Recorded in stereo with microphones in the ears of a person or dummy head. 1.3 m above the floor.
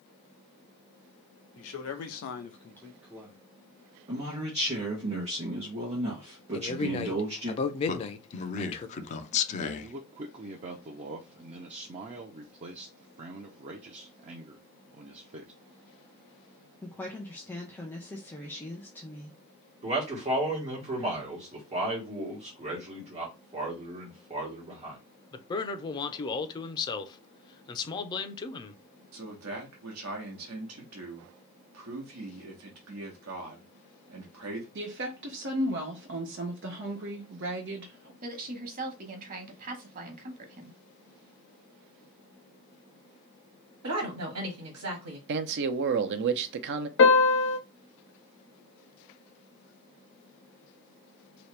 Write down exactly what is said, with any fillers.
He showed every sign of complete collapse. A moderate share of nursing is well enough, but should be indulged in. About midnight, but Maria could not stay. He looked quickly about the loft, and then a smile replaced the frown of righteous anger on his face. I quite understand how necessary she is to me. So after following them for miles, the five wolves gradually dropped farther and farther behind. But Bernard will want you all to himself, and small blame to him. So that which I intend to do, prove ye if it be of God, and pray the effect of sudden wealth on some of the hungry, ragged, or that she herself began trying to pacify and comfort him. But I don't know anything exactly. Fancy a world in which the common...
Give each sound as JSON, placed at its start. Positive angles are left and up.
{"t": 1.6, "sound": "a man speaking", "side_deg": 70, "distance_m": 1.2}
{"t": 4.1, "sound": "a man speaking", "side_deg": -25, "distance_m": 1.2}
{"t": 6.5, "sound": "a man speaking", "side_deg": 30, "distance_m": 0.5}
{"t": 7.9, "sound": "a man speaking", "side_deg": 35, "distance_m": 0.7}
{"t": 9.8, "sound": "a man speaking", "side_deg": -40, "distance_m": 0.5}
{"t": 16.8, "sound": "a woman speaking", "side_deg": 15, "distance_m": 0.6}
{"t": 19.8, "sound": "a man speaking", "side_deg": -30, "distance_m": 1.6}
{"t": 25.3, "sound": "a man speaking", "side_deg": 20, "distance_m": 0.5}
{"t": 29.1, "sound": "a man speaking", "side_deg": -85, "distance_m": 0.9}
{"t": 34.8, "sound": "a woman speaking", "side_deg": -55, "distance_m": 1.2}
{"t": 38.2, "sound": "a woman speaking", "side_deg": -50, "distance_m": 1.1}
{"t": 43.8, "sound": "a woman speaking", "side_deg": -80, "distance_m": 1.3}
{"t": 45.3, "sound": "a man speaking", "side_deg": -65, "distance_m": 0.5}
{"t": 47.0, "sound": "a piano", "side_deg": 60, "distance_m": 0.9}